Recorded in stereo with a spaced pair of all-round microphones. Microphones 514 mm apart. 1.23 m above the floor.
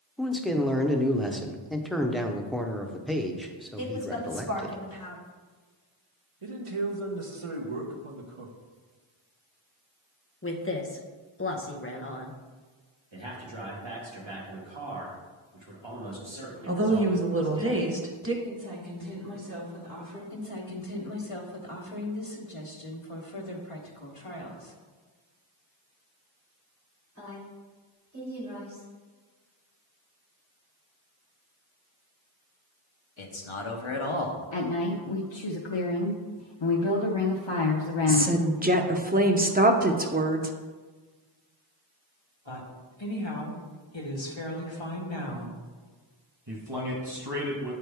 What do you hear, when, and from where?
0.2 s a man speaking: centre (ahead or behind), 0.6 m
3.8 s a woman speaking: 40° left (ahead or behind), 1.5 m
6.4 s a man speaking: 80° right, 1.1 m
10.4 s a woman speaking: 25° left (ahead or behind), 0.8 m
13.1 s a man speaking: 55° right (ahead or behind), 1.9 m
16.7 s a woman speaking: 25° right (ahead or behind), 1.0 m
18.4 s a woman speaking: 25° right (ahead or behind), 3.5 m
20.3 s a woman speaking: 85° left, 1.2 m
27.2 s a woman speaking: 30° right (ahead or behind), 3.5 m
33.2 s a man speaking: 65° left (ahead or behind), 0.8 m
34.5 s a woman speaking: 60° left (ahead or behind), 0.7 m
38.1 s a woman speaking: 20° right (ahead or behind), 0.6 m
42.5 s a woman speaking: 60° left (ahead or behind), 1.3 m
46.5 s a man speaking: 50° right (ahead or behind), 1.6 m